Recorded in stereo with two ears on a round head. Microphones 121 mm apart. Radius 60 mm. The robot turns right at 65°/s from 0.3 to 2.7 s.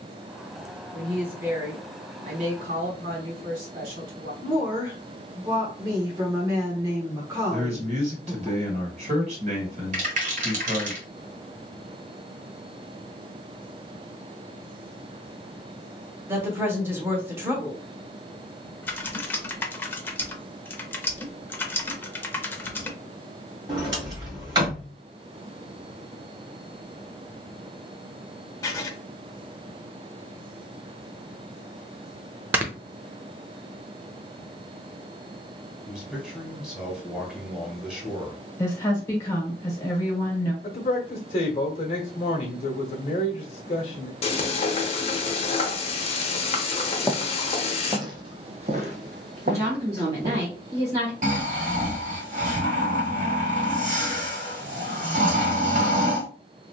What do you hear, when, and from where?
0.9 s a woman speaking: 165° left, 1.9 m; by 4.3 s 80° right, 1.9 m
4.4 s a woman speaking: 25° right (ahead or behind), 1.0 m
7.5 s a man speaking: 50° right (ahead or behind), 1.9 m
9.9 s a rattle: 65° right (ahead or behind), 1.5 m
16.3 s a woman speaking: 20° right (ahead or behind), 1.2 m
18.8 s typing on a keyboard: 15° left (ahead or behind), 0.5 m
23.7 s a sliding door: 30° right (ahead or behind), 1.7 m
28.6 s writing: 25° left (ahead or behind), 0.5 m
32.5 s snoring: 15° right (ahead or behind), 0.6 m
35.9 s a man speaking: 5° right (ahead or behind), 1.5 m
38.6 s a woman speaking: 20° left (ahead or behind), 1.1 m
40.6 s a man speaking: 45° left (ahead or behind), 1.2 m
44.2 s frying: 45° left (ahead or behind), 0.7 m
47.0 s footsteps: 10° left (ahead or behind), 0.8 m; by 50.5 s 75° right (ahead or behind), 1.9 m
49.5 s a woman speaking: 30° right (ahead or behind), 1.4 m
51.2 s snoring: 65° right (ahead or behind), 2 m